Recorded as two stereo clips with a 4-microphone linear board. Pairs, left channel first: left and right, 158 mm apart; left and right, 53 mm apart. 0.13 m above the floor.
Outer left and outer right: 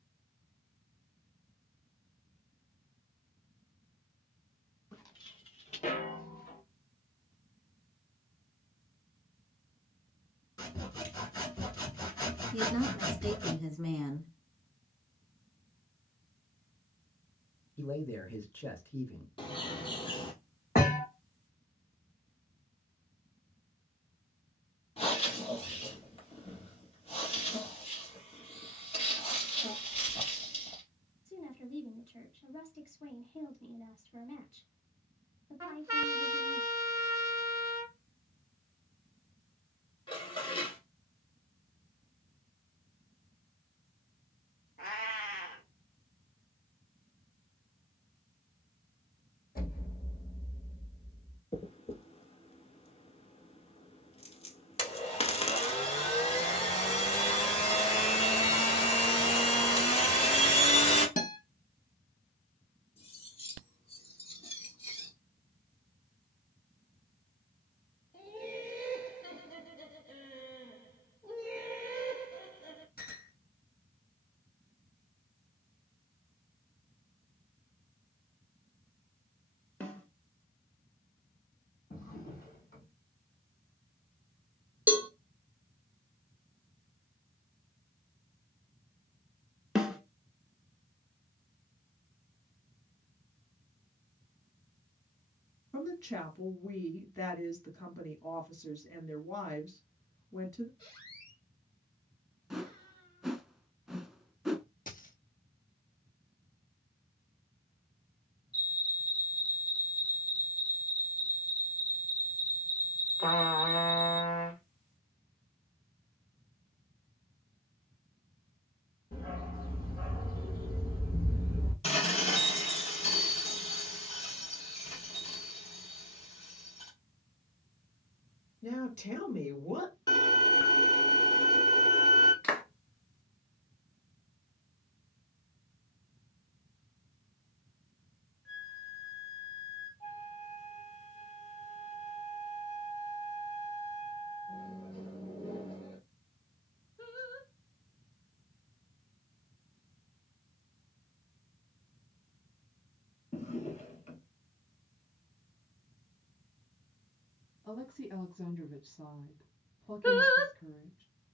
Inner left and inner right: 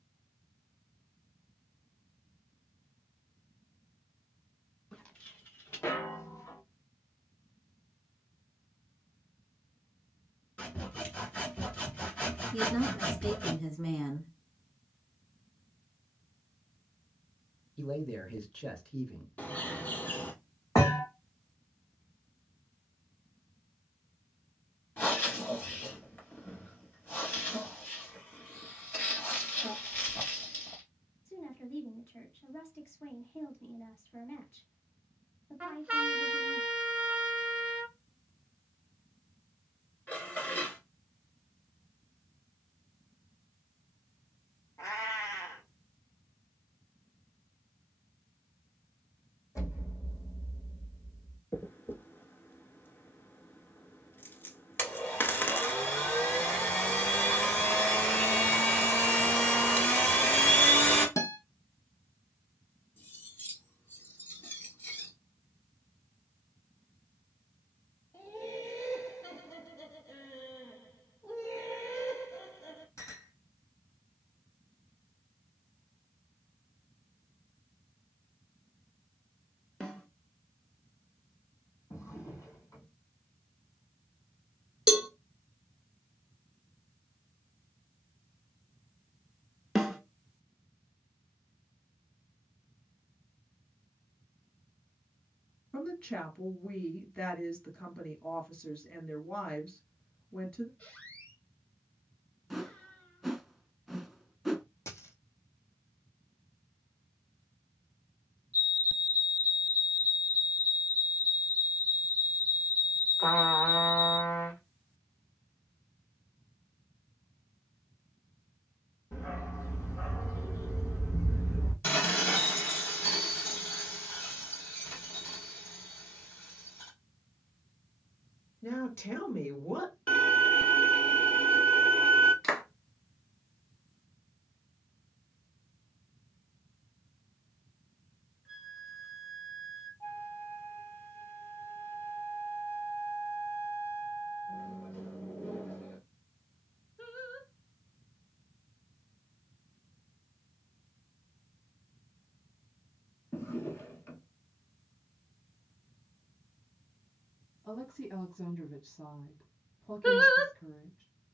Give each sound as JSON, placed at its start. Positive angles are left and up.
{"t": 4.9, "sound": "footsteps", "side_deg": 20, "distance_m": 1.5}
{"t": 10.6, "sound": "sawing", "side_deg": 25, "distance_m": 1.7}
{"t": 12.5, "sound": "a woman speaking", "side_deg": 0, "distance_m": 1.6}
{"t": 17.8, "sound": "a man speaking", "side_deg": 15, "distance_m": 1.5}
{"t": 19.4, "sound": "a bird", "side_deg": 35, "distance_m": 0.9}
{"t": 20.8, "sound": "a thud", "side_deg": 80, "distance_m": 2.0}
{"t": 25.0, "sound": "breathing", "side_deg": 40, "distance_m": 1.9}
{"t": 31.2, "sound": "a woman speaking", "side_deg": 45, "distance_m": 2.5}
{"t": 35.6, "sound": "a trumpet", "side_deg": -20, "distance_m": 0.9}
{"t": 40.1, "sound": "dishes clattering", "side_deg": 30, "distance_m": 1.3}
{"t": 44.8, "sound": "a cat meowing", "side_deg": 75, "distance_m": 1.8}
{"t": 49.5, "sound": "an explosion", "side_deg": 75, "distance_m": 2.5}
{"t": 51.5, "sound": "a dropped coin", "side_deg": 40, "distance_m": 0.6}
{"t": 54.8, "sound": "a blender", "side_deg": 35, "distance_m": 2.0}
{"t": 61.2, "sound": "a guitar", "side_deg": 65, "distance_m": 1.1}
{"t": 63.0, "sound": "cutlery clinking", "side_deg": 40, "distance_m": 1.4}
{"t": 68.1, "sound": "laughter", "side_deg": 60, "distance_m": 2.5}
{"t": 73.0, "sound": "a clink", "side_deg": 75, "distance_m": 2.5}
{"t": 79.8, "sound": "a snare drum", "side_deg": 10, "distance_m": 1.2}
{"t": 81.9, "sound": "a drawer", "side_deg": 75, "distance_m": 2.5}
{"t": 84.9, "sound": "a cowbell", "side_deg": -10, "distance_m": 0.7}
{"t": 89.8, "sound": "a snare drum", "side_deg": -5, "distance_m": 0.8}
{"t": 95.7, "sound": "a woman speaking", "side_deg": 20, "distance_m": 2.0}
{"t": 100.8, "sound": "a squeak", "side_deg": 30, "distance_m": 2.0}
{"t": 102.5, "sound": "a whoosh", "side_deg": 0, "distance_m": 0.6}
{"t": 104.9, "sound": "a dropped coin", "side_deg": 60, "distance_m": 0.9}
{"t": 108.5, "sound": "a fire alarm", "side_deg": 25, "distance_m": 2.0}
{"t": 113.2, "sound": "a trumpet", "side_deg": 45, "distance_m": 1.8}
{"t": 119.1, "sound": "a dog barking", "side_deg": 75, "distance_m": 1.7}
{"t": 121.8, "sound": "dishes clattering", "side_deg": 40, "distance_m": 2.0}
{"t": 128.6, "sound": "a woman speaking", "side_deg": 50, "distance_m": 2.5}
{"t": 130.1, "sound": "a violin", "side_deg": 25, "distance_m": 0.7}
{"t": 132.4, "sound": "a clap", "side_deg": 10, "distance_m": 1.5}
{"t": 138.4, "sound": "a flute", "side_deg": -5, "distance_m": 0.7}
{"t": 140.0, "sound": "a flute", "side_deg": 45, "distance_m": 0.6}
{"t": 144.5, "sound": "a microwave", "side_deg": 35, "distance_m": 1.7}
{"t": 147.0, "sound": "singing", "side_deg": 20, "distance_m": 1.3}
{"t": 153.3, "sound": "a drawer", "side_deg": 50, "distance_m": 1.1}
{"t": 157.6, "sound": "a woman speaking", "side_deg": 10, "distance_m": 1.5}
{"t": 160.0, "sound": "singing", "side_deg": 15, "distance_m": 0.8}